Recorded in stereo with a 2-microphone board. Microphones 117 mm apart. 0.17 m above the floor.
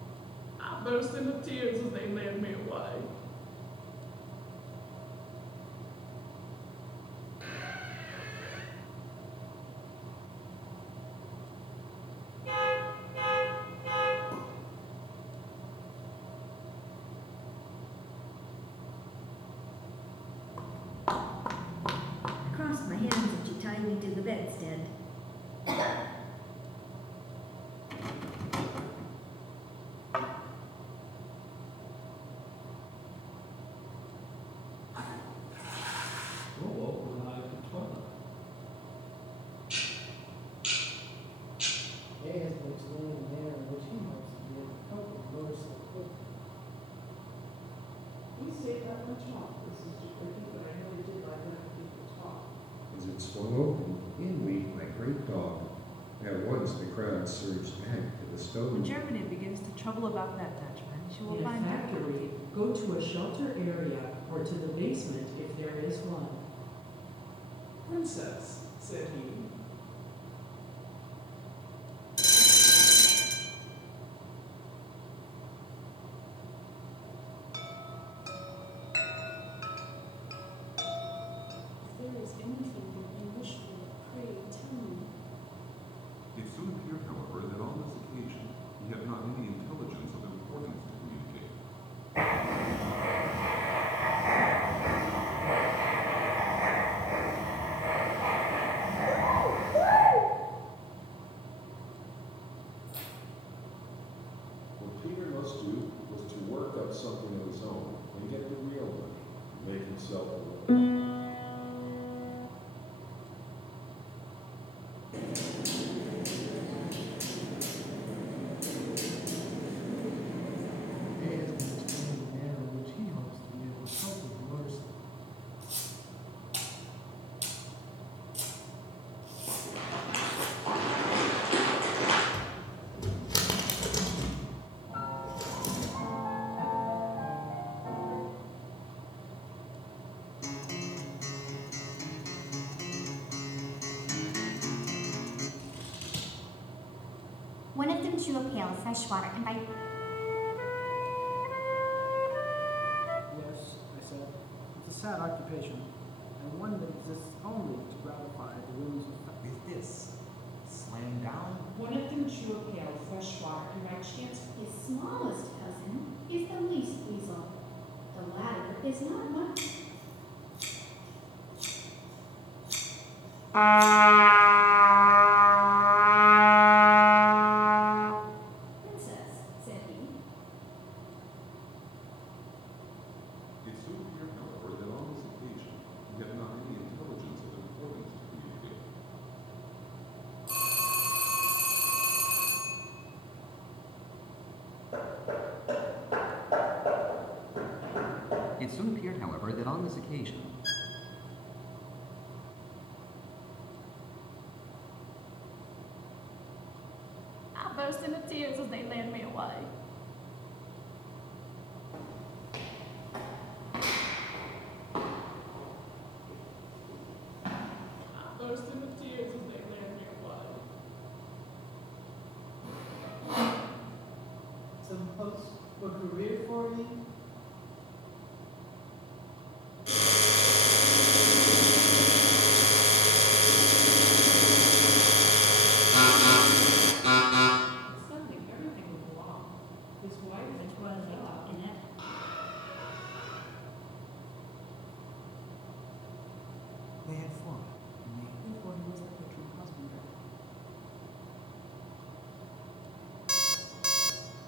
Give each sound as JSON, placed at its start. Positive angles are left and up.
{"t": 0.6, "sound": "a woman speaking", "side_deg": -10, "distance_m": 2.5}
{"t": 7.4, "sound": "a squeak", "side_deg": -15, "distance_m": 0.7}
{"t": 12.4, "sound": "an alarm", "side_deg": -65, "distance_m": 5.0}
{"t": 14.3, "sound": "a pop", "side_deg": 20, "distance_m": 6.5}
{"t": 20.6, "sound": "footsteps", "side_deg": 15, "distance_m": 3.0}
{"t": 22.4, "sound": "a woman speaking", "side_deg": -10, "distance_m": 2.5}
{"t": 25.7, "sound": "a cough", "side_deg": -40, "distance_m": 3.0}
{"t": 27.9, "sound": "a rattle", "side_deg": 0, "distance_m": 1.2}
{"t": 30.1, "sound": "a thud", "side_deg": 0, "distance_m": 4.5}
{"t": 34.9, "sound": "a toilet flushing", "side_deg": -20, "distance_m": 1.5}
{"t": 36.6, "sound": "a man speaking", "side_deg": 15, "distance_m": 3.5}
{"t": 39.7, "sound": "ticking", "side_deg": -5, "distance_m": 6.0}
{"t": 42.2, "sound": "a man speaking", "side_deg": -15, "distance_m": 4.5}
{"t": 48.4, "sound": "a woman speaking", "side_deg": -60, "distance_m": 3.0}
{"t": 52.9, "sound": "a man speaking", "side_deg": -25, "distance_m": 3.0}
{"t": 58.7, "sound": "a woman speaking", "side_deg": 10, "distance_m": 1.1}
{"t": 61.3, "sound": "a woman speaking", "side_deg": -40, "distance_m": 1.9}
{"t": 67.9, "sound": "a woman speaking", "side_deg": 0, "distance_m": 6.0}
{"t": 72.2, "sound": "a bell", "side_deg": 35, "distance_m": 0.9}
{"t": 77.5, "sound": "a chime", "side_deg": -30, "distance_m": 1.1}
{"t": 81.8, "sound": "a woman speaking", "side_deg": 50, "distance_m": 2.0}
{"t": 86.3, "sound": "a man speaking", "side_deg": -20, "distance_m": 1.8}
{"t": 92.2, "sound": "writing", "side_deg": -25, "distance_m": 4.0}
{"t": 99.1, "sound": "a bird", "side_deg": 25, "distance_m": 1.3}
{"t": 102.9, "sound": "keys jangling", "side_deg": -40, "distance_m": 3.5}
{"t": 104.8, "sound": "a man speaking", "side_deg": 35, "distance_m": 3.5}
{"t": 110.7, "sound": "a piano", "side_deg": 70, "distance_m": 0.5}
{"t": 115.1, "sound": "knocking", "side_deg": -20, "distance_m": 2.5}
{"t": 121.2, "sound": "a man speaking", "side_deg": 10, "distance_m": 1.1}
{"t": 123.9, "sound": "tearing paper", "side_deg": -70, "distance_m": 2.5}
{"t": 129.5, "sound": "a rattle", "side_deg": -55, "distance_m": 3.5}
{"t": 132.3, "sound": "a cupboard door", "side_deg": 30, "distance_m": 2.0}
{"t": 134.9, "sound": "a piano", "side_deg": -30, "distance_m": 6.5}
{"t": 140.4, "sound": "a guitar", "side_deg": 25, "distance_m": 0.7}
{"t": 145.6, "sound": "scissors", "side_deg": 15, "distance_m": 3.0}
{"t": 147.8, "sound": "a woman speaking", "side_deg": -20, "distance_m": 1.3}
{"t": 149.7, "sound": "a flute", "side_deg": 20, "distance_m": 0.5}
{"t": 153.3, "sound": "a man speaking", "side_deg": -15, "distance_m": 1.3}
{"t": 159.4, "sound": "a man speaking", "side_deg": -20, "distance_m": 1.6}
{"t": 161.8, "sound": "a woman speaking", "side_deg": -60, "distance_m": 3.5}
{"t": 164.6, "sound": "a woman speaking", "side_deg": -40, "distance_m": 4.5}
{"t": 169.6, "sound": "scissors", "side_deg": -60, "distance_m": 3.5}
{"t": 173.5, "sound": "a trumpet", "side_deg": 20, "distance_m": 0.8}
{"t": 178.8, "sound": "a woman speaking", "side_deg": -15, "distance_m": 4.5}
{"t": 183.6, "sound": "a man speaking", "side_deg": -35, "distance_m": 2.5}
{"t": 190.5, "sound": "a phone ringing", "side_deg": -40, "distance_m": 3.5}
{"t": 194.9, "sound": "hammering", "side_deg": -80, "distance_m": 5.0}
{"t": 198.6, "sound": "a man speaking", "side_deg": 10, "distance_m": 1.0}
{"t": 200.6, "sound": "a violin", "side_deg": 30, "distance_m": 1.2}
{"t": 207.6, "sound": "a woman speaking", "side_deg": -20, "distance_m": 1.0}
{"t": 211.9, "sound": "footsteps", "side_deg": -25, "distance_m": 4.0}
{"t": 218.1, "sound": "a woman speaking", "side_deg": -55, "distance_m": 2.0}
{"t": 222.6, "sound": "sawing", "side_deg": -60, "distance_m": 3.0}
{"t": 224.8, "sound": "a man speaking", "side_deg": -25, "distance_m": 5.0}
{"t": 229.9, "sound": "a drill", "side_deg": 65, "distance_m": 0.9}
{"t": 235.9, "sound": "an alarm", "side_deg": -60, "distance_m": 3.5}
{"t": 237.9, "sound": "a woman speaking", "side_deg": -60, "distance_m": 4.0}
{"t": 240.6, "sound": "a woman speaking", "side_deg": 55, "distance_m": 1.7}
{"t": 242.0, "sound": "a squeak", "side_deg": 45, "distance_m": 1.3}
{"t": 247.1, "sound": "a man speaking", "side_deg": 25, "distance_m": 1.2}
{"t": 248.4, "sound": "a woman speaking", "side_deg": -25, "distance_m": 1.4}
{"t": 253.3, "sound": "an alarm clock", "side_deg": -10, "distance_m": 0.6}